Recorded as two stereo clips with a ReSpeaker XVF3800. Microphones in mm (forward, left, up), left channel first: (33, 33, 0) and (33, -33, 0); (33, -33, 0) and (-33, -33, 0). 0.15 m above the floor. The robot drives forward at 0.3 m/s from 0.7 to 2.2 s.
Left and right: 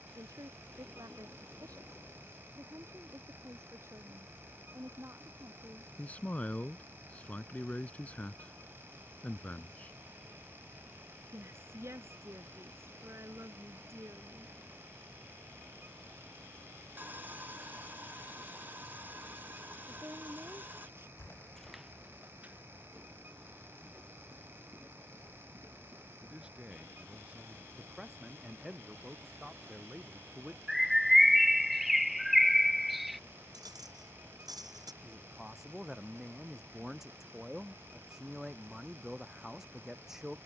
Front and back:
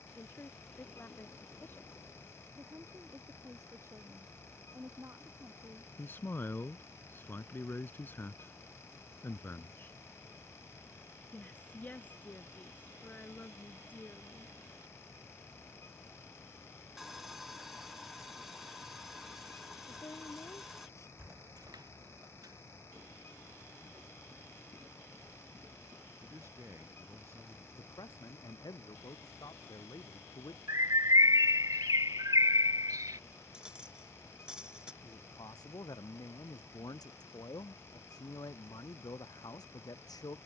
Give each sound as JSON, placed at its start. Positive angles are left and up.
{"t": 0.1, "sound": "a woman speaking", "azimuth_deg": -60}
{"t": 2.5, "sound": "a woman speaking", "azimuth_deg": -140}
{"t": 6.0, "sound": "a man speaking", "azimuth_deg": 35}
{"t": 11.3, "sound": "a woman speaking", "azimuth_deg": -60}
{"t": 17.0, "sound": "sawing", "azimuth_deg": -100}
{"t": 19.9, "sound": "a woman speaking", "azimuth_deg": -40}
{"t": 21.2, "sound": "footsteps", "azimuth_deg": 130}
{"t": 26.2, "sound": "a man speaking", "azimuth_deg": -160}
{"t": 27.8, "sound": "a man speaking", "azimuth_deg": -10}
{"t": 30.7, "sound": "a bird", "azimuth_deg": 180}
{"t": 33.5, "sound": "a clink", "azimuth_deg": -105}
{"t": 35.0, "sound": "a man speaking", "azimuth_deg": -5}